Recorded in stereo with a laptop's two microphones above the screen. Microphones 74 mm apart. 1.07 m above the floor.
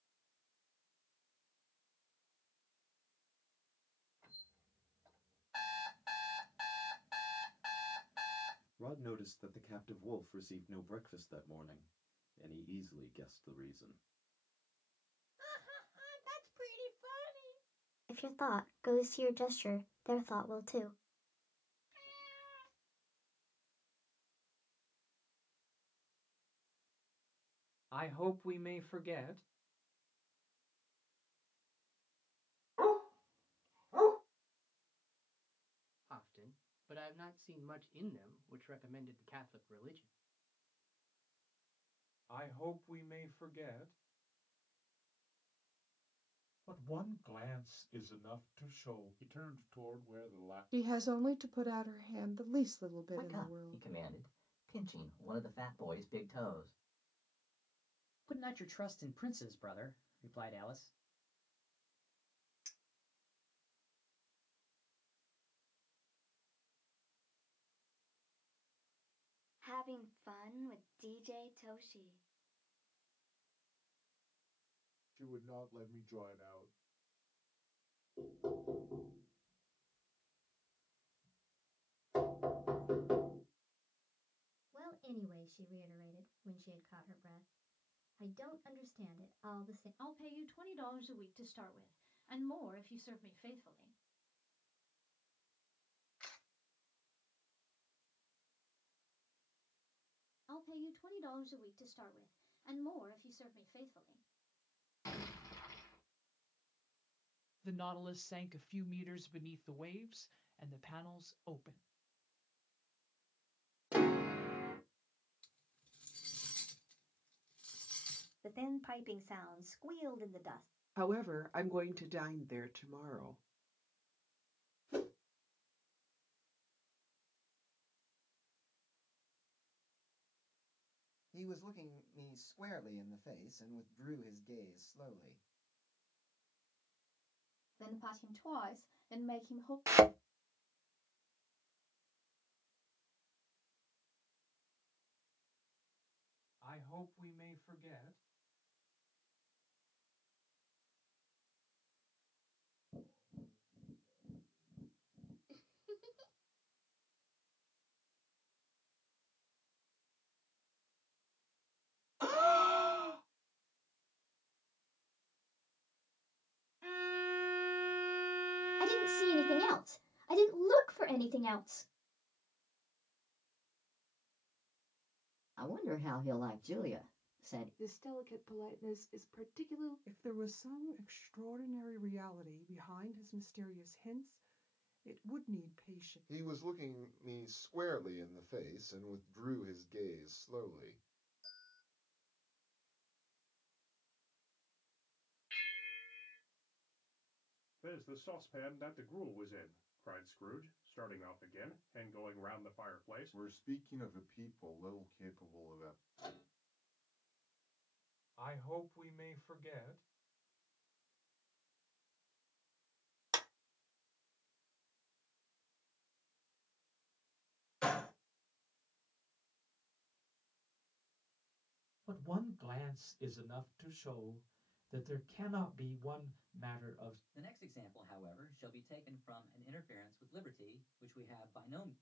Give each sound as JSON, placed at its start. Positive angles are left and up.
{"t": 4.2, "sound": "a squeak", "side_deg": -35, "distance_m": 1.3}
{"t": 5.5, "sound": "an alarm clock", "side_deg": -5, "distance_m": 1.2}
{"t": 8.8, "sound": "a man speaking", "side_deg": 35, "distance_m": 0.6}
{"t": 15.4, "sound": "laughter", "side_deg": -50, "distance_m": 1.1}
{"t": 18.1, "sound": "a woman speaking", "side_deg": 30, "distance_m": 0.5}
{"t": 21.9, "sound": "a cat meowing", "side_deg": -45, "distance_m": 1.4}
{"t": 27.9, "sound": "a man speaking", "side_deg": 20, "distance_m": 0.7}
{"t": 32.8, "sound": "a dog barking", "side_deg": -35, "distance_m": 1.5}
{"t": 36.1, "sound": "a man speaking", "side_deg": -20, "distance_m": 0.6}
{"t": 42.3, "sound": "a man speaking", "side_deg": 35, "distance_m": 1.0}
{"t": 46.7, "sound": "a man speaking", "side_deg": 30, "distance_m": 1.4}
{"t": 49.2, "sound": "a man speaking", "side_deg": -35, "distance_m": 0.8}
{"t": 50.7, "sound": "a woman speaking", "side_deg": -65, "distance_m": 0.5}
{"t": 53.2, "sound": "a man speaking", "side_deg": 50, "distance_m": 1.1}
{"t": 58.3, "sound": "a man speaking", "side_deg": 65, "distance_m": 0.5}
{"t": 62.6, "sound": "a clink", "side_deg": -35, "distance_m": 0.9}
{"t": 69.6, "sound": "a woman speaking", "side_deg": -20, "distance_m": 0.7}
{"t": 75.2, "sound": "a man speaking", "side_deg": -45, "distance_m": 0.9}
{"t": 78.2, "sound": "knocking", "side_deg": -10, "distance_m": 0.9}
{"t": 84.7, "sound": "a woman speaking", "side_deg": -40, "distance_m": 1.0}
{"t": 90.0, "sound": "a woman speaking", "side_deg": 20, "distance_m": 1.0}
{"t": 96.2, "sound": "a camera shutter", "side_deg": 15, "distance_m": 0.8}
{"t": 100.5, "sound": "a woman speaking", "side_deg": 50, "distance_m": 0.9}
{"t": 105.0, "sound": "an explosion", "side_deg": 50, "distance_m": 1.2}
{"t": 107.6, "sound": "a woman speaking", "side_deg": 0, "distance_m": 0.7}
{"t": 113.9, "sound": "a piano", "side_deg": -25, "distance_m": 1.0}
{"t": 115.4, "sound": "cutlery clinking", "side_deg": 15, "distance_m": 0.5}
{"t": 118.4, "sound": "a woman speaking", "side_deg": -35, "distance_m": 0.8}
{"t": 121.0, "sound": "a woman speaking", "side_deg": -35, "distance_m": 0.5}
{"t": 124.9, "sound": "a whoosh", "side_deg": -25, "distance_m": 1.2}
{"t": 131.3, "sound": "a man speaking", "side_deg": 45, "distance_m": 0.9}
{"t": 137.8, "sound": "a woman speaking", "side_deg": 60, "distance_m": 0.8}
{"t": 139.9, "sound": "a thud", "side_deg": -40, "distance_m": 0.5}
{"t": 146.6, "sound": "a man speaking", "side_deg": 40, "distance_m": 1.4}
{"t": 152.9, "sound": "tapping", "side_deg": -30, "distance_m": 1.2}
{"t": 155.5, "sound": "a giggle", "side_deg": -15, "distance_m": 1.2}
{"t": 162.2, "sound": "a gasp", "side_deg": -35, "distance_m": 1.5}
{"t": 166.8, "sound": "a violin", "side_deg": -30, "distance_m": 0.8}
{"t": 168.8, "sound": "a woman speaking", "side_deg": 60, "distance_m": 0.8}
{"t": 175.6, "sound": "a woman speaking", "side_deg": -40, "distance_m": 1.5}
{"t": 177.8, "sound": "a woman speaking", "side_deg": 35, "distance_m": 0.7}
{"t": 180.1, "sound": "a woman speaking", "side_deg": -30, "distance_m": 0.5}
{"t": 186.3, "sound": "a man speaking", "side_deg": -40, "distance_m": 0.8}
{"t": 191.4, "sound": "a bell", "side_deg": 30, "distance_m": 1.4}
{"t": 195.5, "sound": "a bell", "side_deg": 15, "distance_m": 0.8}
{"t": 197.8, "sound": "a man speaking", "side_deg": 60, "distance_m": 0.8}
{"t": 203.3, "sound": "a man speaking", "side_deg": 30, "distance_m": 0.9}
{"t": 206.2, "sound": "a microwave", "side_deg": 85, "distance_m": 0.8}
{"t": 208.4, "sound": "a man speaking", "side_deg": 30, "distance_m": 1.4}
{"t": 213.3, "sound": "a clap", "side_deg": -65, "distance_m": 0.8}
{"t": 217.8, "sound": "a gunshot", "side_deg": 10, "distance_m": 0.6}
{"t": 222.1, "sound": "a man speaking", "side_deg": -50, "distance_m": 1.4}
{"t": 227.3, "sound": "a man speaking", "side_deg": 40, "distance_m": 1.4}